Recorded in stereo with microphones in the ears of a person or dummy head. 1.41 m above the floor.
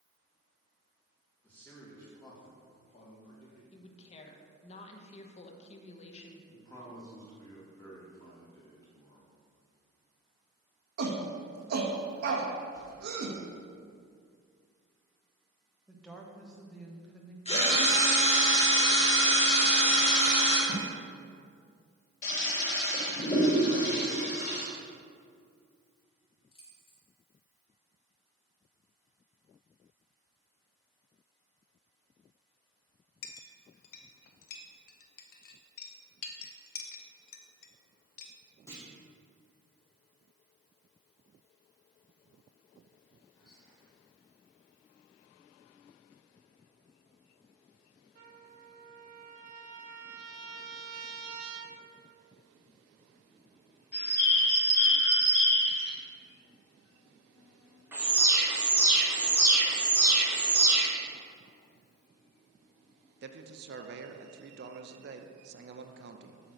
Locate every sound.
1.4 s a man speaking: 5° left (ahead or behind), 1.9 m; by 3.6 s 45° left (ahead or behind), 2 m
3.7 s a woman speaking: 40° left (ahead or behind), 0.9 m
6.5 s a man speaking: 20° left (ahead or behind), 2 m
11.0 s a shout: 60° right (ahead or behind), 1.4 m
12.7 s a whoosh: 20° right (ahead or behind), 1.7 m
15.9 s a woman speaking: centre (ahead or behind), 1.0 m
17.4 s a drill: 35° left (ahead or behind), 1.6 m
20.7 s a snare drum: 10° left (ahead or behind), 2.5 m
22.2 s a toilet flushing: 50° left (ahead or behind), 3 m
26.5 s keys jangling: 25° left (ahead or behind), 0.7 m
33.2 s a clink: 50° left (ahead or behind), 0.6 m
38.7 s a clunk: 15° left (ahead or behind), 1.4 m
43.3 s whispering: 10° left (ahead or behind), 1.6 m
48.1 s a trumpet: 50° right (ahead or behind), 1.0 m
53.9 s a bird: 60° left (ahead or behind), 2.5 m
57.9 s an alarm: 10° right (ahead or behind), 1.2 m
63.2 s a man speaking: 60° right (ahead or behind), 0.6 m